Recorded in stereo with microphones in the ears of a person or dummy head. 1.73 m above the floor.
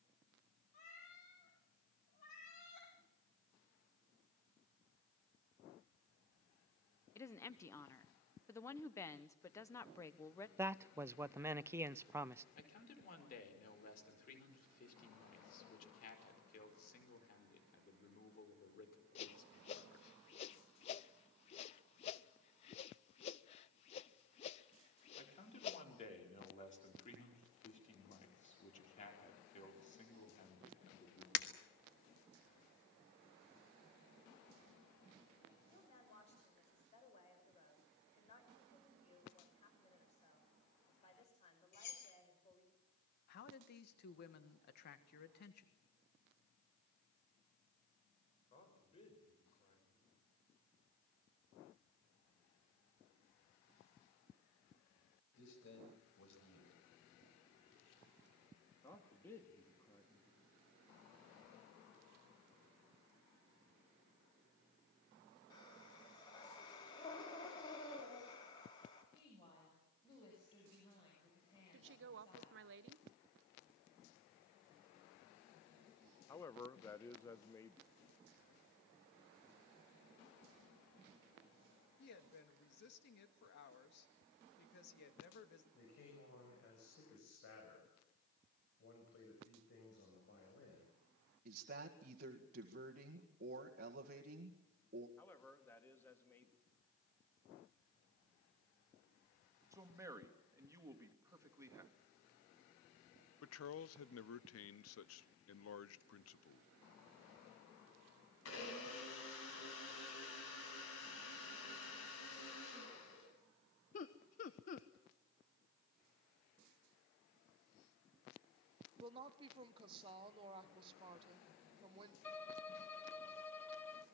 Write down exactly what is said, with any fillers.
It is an empty honor. For the one who bends but does not break will re- That was what the Manichaeans promised. I counted one day no less than three hundred fifty mice which a cat had killed single-handed at the removal of a rick of pigs from a yard. I counted one day no less than three hundred fifty mice which a cat had killed single-handed at the removal. Little Ned Washington was a sped away up the road, and not keeping in view within half a minute or so. By this time, the light of day had fully... How did these two women attract your attention? God forbid, you cry. This then was the end. God forbid, he cried. Meanwhile, Louis stood behind with his hand. Did she go up with my lady? However, that is as may be. He had been resisting it for hours because he had never visited. They came on as sick as spatter. One played a few things on the violin. Is that either diverting or elevating, or... However, that is as may be. So marry, and you will be perfectly happy. But Charles had never attained such enlarged principles. Will not be from Casal nor Aquasparta, from when...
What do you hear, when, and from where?
0.7 s a cat meowing: 40° left (ahead or behind), 7 m
7.2 s a woman speaking: 20° left (ahead or behind), 1.0 m
10.6 s a man speaking: 15° right (ahead or behind), 0.6 m
12.6 s a man speaking: 50° left (ahead or behind), 5 m
19.1 s a whoosh: 30° left (ahead or behind), 0.7 m
25.2 s a man speaking: 45° left (ahead or behind), 5.5 m
31.4 s breaking glass: 60° left (ahead or behind), 1.8 m
35.7 s a woman speaking: 40° left (ahead or behind), 6.5 m
41.7 s cutlery clinking: 65° left (ahead or behind), 4.5 m
43.3 s a man speaking: 60° left (ahead or behind), 1.6 m
48.5 s a man speaking: 40° left (ahead or behind), 6 m
55.4 s a man speaking: 65° left (ahead or behind), 9 m
58.8 s a man speaking: 10° left (ahead or behind), 2.5 m
65.5 s breathing: 25° left (ahead or behind), 5 m
69.1 s a woman speaking: 25° left (ahead or behind), 8 m
71.7 s a woman speaking: 60° right (ahead or behind), 1.1 m
76.3 s a man speaking: 25° left (ahead or behind), 0.6 m
82.0 s a woman speaking: 65° left (ahead or behind), 2 m
85.7 s a man speaking: 65° left (ahead or behind), 7 m
91.5 s a woman speaking: 50° right (ahead or behind), 1.9 m
95.2 s a man speaking: 20° left (ahead or behind), 2.5 m
99.7 s a man speaking: 10° right (ahead or behind), 2.5 m
103.4 s a man speaking: 80° left, 0.8 m
108.5 s a blender: 80° left, 9.5 m
113.9 s laughter: 40° left (ahead or behind), 1.0 m
119.0 s a woman speaking: 35° right (ahead or behind), 1.5 m
122.2 s a violin: 5° left (ahead or behind), 0.9 m